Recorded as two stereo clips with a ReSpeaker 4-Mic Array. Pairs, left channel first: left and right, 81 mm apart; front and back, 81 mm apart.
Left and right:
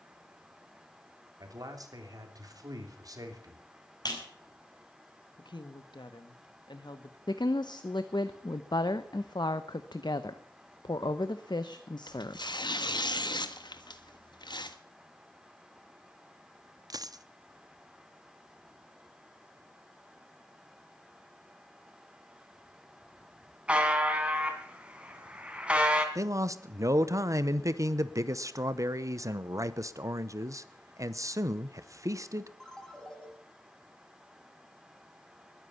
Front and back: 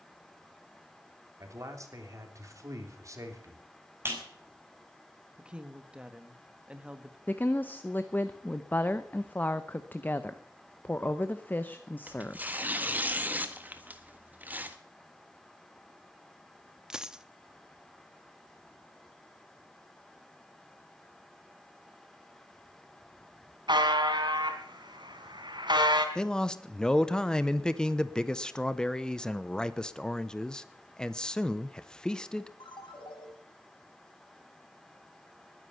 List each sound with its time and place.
1.4 s a man speaking: 130° right, 3.5 m
4.0 s a clap: 120° left, 5.5 m
5.4 s a woman speaking: 105° left, 1.3 m
7.3 s a woman speaking: 70° left, 0.8 m
12.1 s tearing paper: 115° left, 1.4 m
16.9 s a dropped coin: 100° right, 0.7 m
23.7 s a buzzer: 165° right, 2.5 m
26.1 s a man speaking: 75° right, 0.8 m
32.6 s a ringtone: 5° left, 6 m